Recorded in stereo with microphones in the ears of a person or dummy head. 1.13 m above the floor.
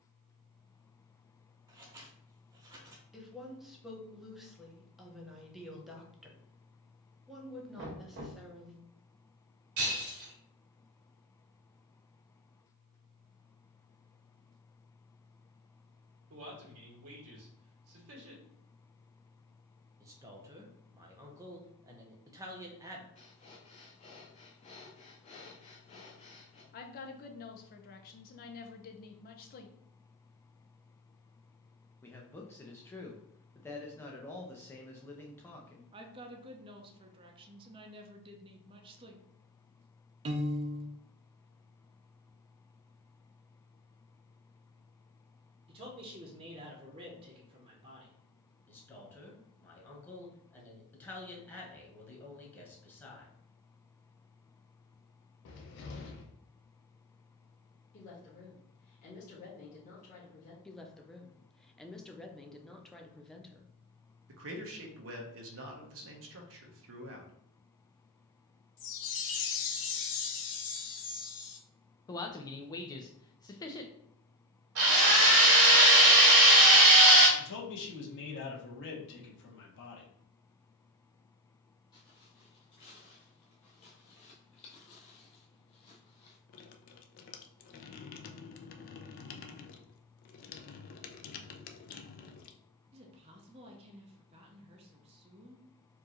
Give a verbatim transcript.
If one spoke loosely of an ideal doctor, one would not necessarily. who ought to be getting wages sufficient. His daughter, my uncle, and an Italian abbot. I've got a good nose for directions, and I never did need much sleep. We have books, it is true, but that is not at all the same as living talk. And I've got a good nose for directions, and I never did need much sleep. He told me she was made out of a rib taken from my body. His daughter, my uncle, and an Italian abbé were the only guests beside. He left the room, and Mister Redmayne did not try to prevent He left the room, and Mister Redmayne did not try to prevent her. The crater-shaped web is not of the same structure throughout. Who ought to be getting wages sufficient. He told me she was made out of a rib taken from my body. Is it possible I can have forgotten her so soon?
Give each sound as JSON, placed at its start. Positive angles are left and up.
{"t": 1.7, "sound": "scissors", "side_deg": -15, "distance_m": 0.9}
{"t": 3.1, "sound": "a woman speaking", "side_deg": 0, "distance_m": 1.0}
{"t": 7.8, "sound": "knocking", "side_deg": -55, "distance_m": 1.4}
{"t": 9.8, "sound": "breaking glass", "side_deg": -65, "distance_m": 2.0}
{"t": 16.3, "sound": "a man speaking", "side_deg": -70, "distance_m": 1.9}
{"t": 20.0, "sound": "a man speaking", "side_deg": -15, "distance_m": 0.7}
{"t": 23.1, "sound": "breathing", "side_deg": 30, "distance_m": 0.8}
{"t": 26.7, "sound": "a woman speaking", "side_deg": 45, "distance_m": 0.6}
{"t": 32.0, "sound": "a man speaking", "side_deg": 10, "distance_m": 0.6}
{"t": 35.9, "sound": "a woman speaking", "side_deg": -25, "distance_m": 0.6}
{"t": 40.2, "sound": "a piano", "side_deg": -30, "distance_m": 0.5}
{"t": 45.7, "sound": "a man speaking", "side_deg": -30, "distance_m": 0.8}
{"t": 48.7, "sound": "a man speaking", "side_deg": 15, "distance_m": 1.3}
{"t": 55.5, "sound": "a cupboard door", "side_deg": 50, "distance_m": 0.6}
{"t": 57.9, "sound": "a woman speaking", "side_deg": 45, "distance_m": 1.5}
{"t": 60.6, "sound": "a woman speaking", "side_deg": 5, "distance_m": 0.6}
{"t": 64.3, "sound": "a man speaking", "side_deg": -65, "distance_m": 0.9}
{"t": 68.8, "sound": "a chime", "side_deg": 75, "distance_m": 1.0}
{"t": 72.1, "sound": "a man speaking", "side_deg": 15, "distance_m": 0.5}
{"t": 74.8, "sound": "a drill", "side_deg": -70, "distance_m": 1.8}
{"t": 77.4, "sound": "a man speaking", "side_deg": 65, "distance_m": 1.5}
{"t": 81.9, "sound": "footsteps", "side_deg": 15, "distance_m": 1.5}
{"t": 86.5, "sound": "dripping", "side_deg": 45, "distance_m": 0.5}
{"t": 92.9, "sound": "a woman speaking", "side_deg": -30, "distance_m": 0.6}